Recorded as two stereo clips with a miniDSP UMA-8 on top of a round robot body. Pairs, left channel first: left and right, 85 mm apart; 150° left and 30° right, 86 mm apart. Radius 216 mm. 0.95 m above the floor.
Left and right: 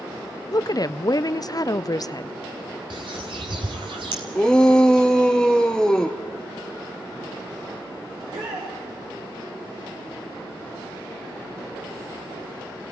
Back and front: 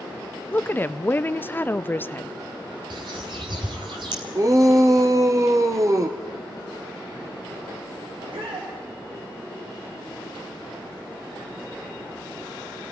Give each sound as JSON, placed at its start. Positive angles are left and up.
{"t": 0.5, "sound": "a woman speaking", "azimuth_deg": 90, "distance_m": 0.8}
{"t": 2.9, "sound": "a bird", "azimuth_deg": -60, "distance_m": 1.4}
{"t": 4.3, "sound": "a shout", "azimuth_deg": 10, "distance_m": 1.2}
{"t": 8.1, "sound": "a shout", "azimuth_deg": -50, "distance_m": 3.5}